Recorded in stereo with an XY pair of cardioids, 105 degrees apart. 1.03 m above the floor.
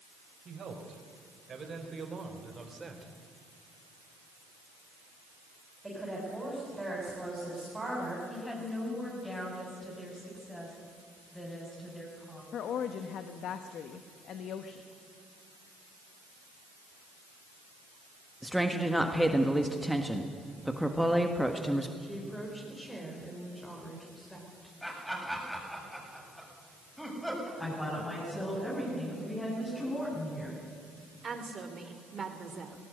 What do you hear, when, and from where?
0.5 s a man speaking: 50° right, 4 m; by 3.1 s 25° right, 3 m
5.8 s a woman speaking: 15° right, 7 m
8.3 s a woman speaking: 15° left, 7 m
12.5 s a woman speaking: 70° left, 1.2 m
18.4 s a woman speaking: 5° right, 1.5 m
22.0 s a woman speaking: 5° left, 5 m
24.8 s laughter: straight ahead, 8 m
27.6 s a woman speaking: 20° left, 9.5 m
31.2 s a woman speaking: 40° right, 3 m